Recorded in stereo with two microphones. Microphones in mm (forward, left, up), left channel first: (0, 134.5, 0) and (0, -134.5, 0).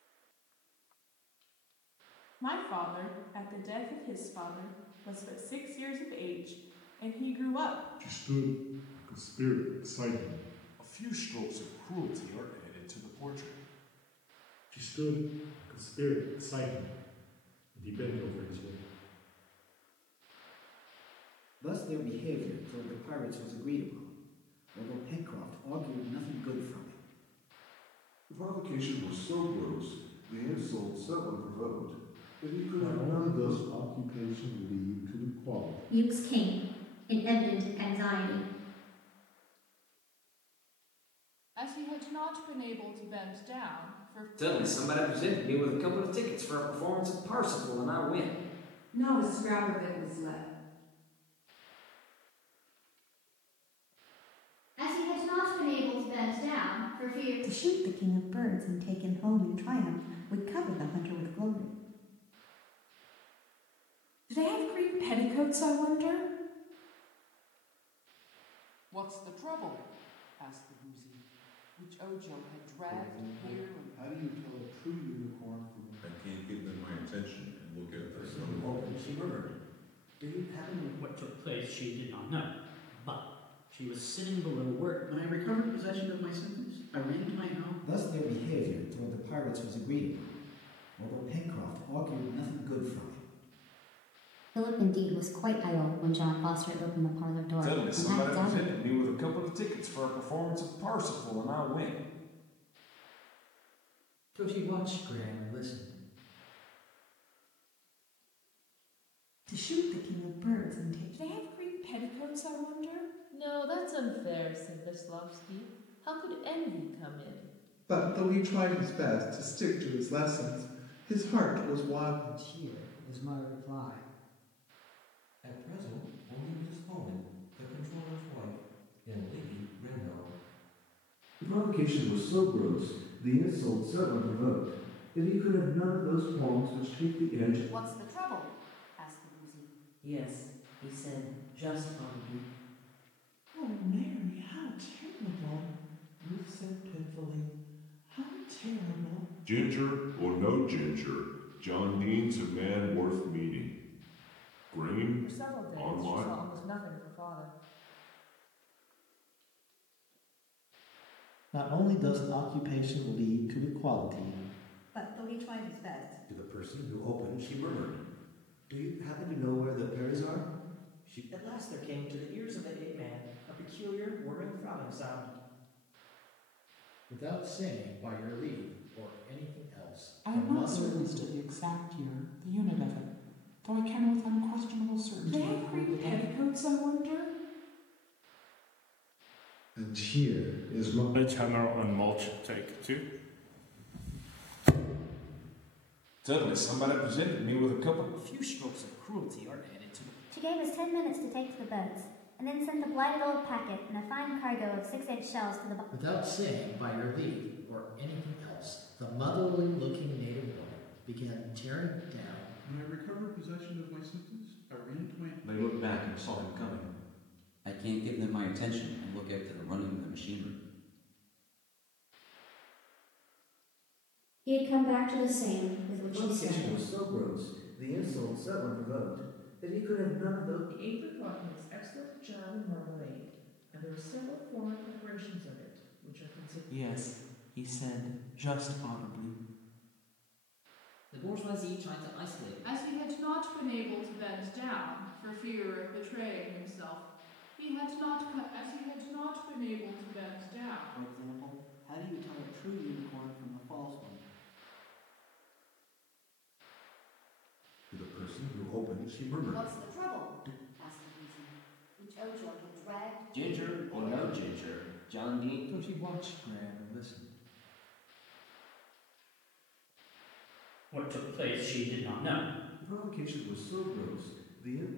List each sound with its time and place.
2.4 s a woman speaking: 15° left (ahead or behind), 1.5 m
8.0 s a man speaking: 10° right (ahead or behind), 2.5 m
10.8 s a man speaking: 15° left (ahead or behind), 1.2 m
14.7 s a man speaking: 10° left (ahead or behind), 3 m
21.6 s a man speaking: 5° right (ahead or behind), 2.0 m
28.3 s a man speaking: 25° right (ahead or behind), 4 m
32.8 s a man speaking: 10° right (ahead or behind), 2.5 m
35.9 s a woman speaking: 10° right (ahead or behind), 3.5 m
41.6 s a woman speaking: 15° right (ahead or behind), 1.0 m
44.4 s a man speaking: 5° left (ahead or behind), 2.5 m
48.9 s a woman speaking: 40° right (ahead or behind), 4 m
54.8 s a woman speaking: 40° right (ahead or behind), 4 m
57.4 s a woman speaking: 10° right (ahead or behind), 1.0 m
64.3 s a woman speaking: 10° right (ahead or behind), 1.6 m
68.9 s a woman speaking: 20° right (ahead or behind), 1.1 m
72.9 s a man speaking: 10° right (ahead or behind), 3.5 m
76.0 s a man speaking: 10° right (ahead or behind), 3 m
77.9 s a man speaking: 15° right (ahead or behind), 4 m
81.0 s a man speaking: 15° right (ahead or behind), 2 m
85.1 s a man speaking: 55° right (ahead or behind), 2.5 m
87.8 s a man speaking: 40° left (ahead or behind), 1.9 m
94.5 s a woman speaking: 15° right (ahead or behind), 1.5 m
97.6 s a man speaking: 10° left (ahead or behind), 1.1 m
104.3 s a man speaking: 50° right (ahead or behind), 2.5 m
109.5 s a woman speaking: 35° left (ahead or behind), 2.0 m
111.1 s a woman speaking: 25° left (ahead or behind), 1.2 m
113.3 s a woman speaking: 20° left (ahead or behind), 1.0 m
117.9 s a woman speaking: 15° right (ahead or behind), 2.5 m
122.2 s a man speaking: 20° right (ahead or behind), 1.6 m
125.4 s a man speaking: 15° right (ahead or behind), 3.5 m
131.4 s a man speaking: 35° right (ahead or behind), 2 m
137.7 s a woman speaking: 10° left (ahead or behind), 1.3 m
140.0 s a woman speaking: 5° right (ahead or behind), 3.5 m
143.5 s a woman speaking: 30° right (ahead or behind), 4.5 m
149.5 s a man speaking: 30° right (ahead or behind), 1.4 m
155.2 s a woman speaking: 20° left (ahead or behind), 1.0 m
161.5 s a man speaking: 30° left (ahead or behind), 1.1 m
164.9 s a woman speaking: 5° left (ahead or behind), 1.7 m
166.3 s a man speaking: 35° left (ahead or behind), 1.9 m
171.3 s a man speaking: 40° right (ahead or behind), 4 m
177.1 s a man speaking: centre (ahead or behind), 4 m
180.2 s a woman speaking: 25° right (ahead or behind), 1.1 m
185.3 s a woman speaking: 5° right (ahead or behind), 1.3 m
189.8 s a man speaking: centre (ahead or behind), 3 m
191.2 s hammering: 40° right (ahead or behind), 0.5 m
196.2 s a man speaking: 20° right (ahead or behind), 1.2 m
198.1 s a man speaking: centre (ahead or behind), 1.2 m
200.3 s a woman speaking: 10° left (ahead or behind), 1.0 m
205.9 s a man speaking: 55° right (ahead or behind), 1.7 m
212.6 s a man speaking: 40° right (ahead or behind), 2.5 m
215.4 s a man speaking: 20° left (ahead or behind), 1.6 m
217.7 s a man speaking: 20° right (ahead or behind), 1.2 m
224.5 s a woman speaking: 25° right (ahead or behind), 4 m
226.1 s a man speaking: 10° right (ahead or behind), 3.5 m
230.7 s a woman speaking: 35° right (ahead or behind), 4 m
236.7 s a woman speaking: 25° left (ahead or behind), 1.0 m
241.1 s a man speaking: 35° left (ahead or behind), 2.5 m
242.6 s a woman speaking: 50° right (ahead or behind), 2 m
248.5 s a woman speaking: 20° right (ahead or behind), 3 m
250.9 s a man speaking: 20° left (ahead or behind), 1.3 m
257.9 s a man speaking: 15° left (ahead or behind), 2.5 m
259.5 s a woman speaking: 20° right (ahead or behind), 4 m
263.3 s a man speaking: 20° left (ahead or behind), 1.4 m
265.7 s a man speaking: 25° left (ahead or behind), 1.1 m
270.9 s a man speaking: 5° right (ahead or behind), 4 m
272.8 s a man speaking: 35° left (ahead or behind), 2.5 m